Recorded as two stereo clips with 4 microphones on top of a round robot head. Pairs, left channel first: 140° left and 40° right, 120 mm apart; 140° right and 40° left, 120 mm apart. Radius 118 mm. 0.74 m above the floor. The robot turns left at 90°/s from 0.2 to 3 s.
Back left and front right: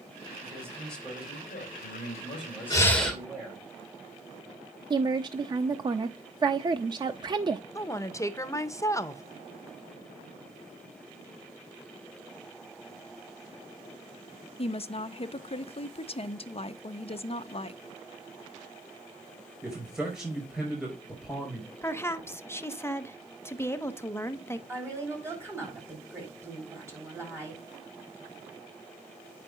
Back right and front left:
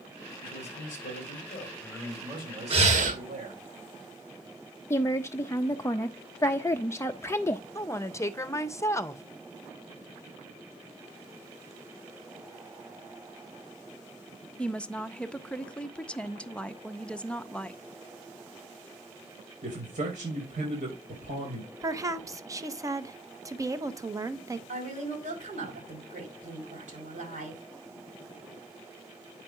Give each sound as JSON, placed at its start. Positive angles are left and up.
{"t": 0.4, "sound": "a man speaking", "azimuth_deg": -90, "distance_m": 3.5}
{"t": 2.7, "sound": "breathing", "azimuth_deg": 85, "distance_m": 1.7}
{"t": 4.9, "sound": "a woman speaking", "azimuth_deg": -80, "distance_m": 0.5}
{"t": 7.8, "sound": "a woman speaking", "azimuth_deg": 180, "distance_m": 0.8}
{"t": 14.6, "sound": "a woman speaking", "azimuth_deg": 140, "distance_m": 0.6}
{"t": 19.6, "sound": "a man speaking", "azimuth_deg": 45, "distance_m": 5.0}
{"t": 21.8, "sound": "a woman speaking", "azimuth_deg": 85, "distance_m": 0.9}
{"t": 24.7, "sound": "a woman speaking", "azimuth_deg": 30, "distance_m": 4.5}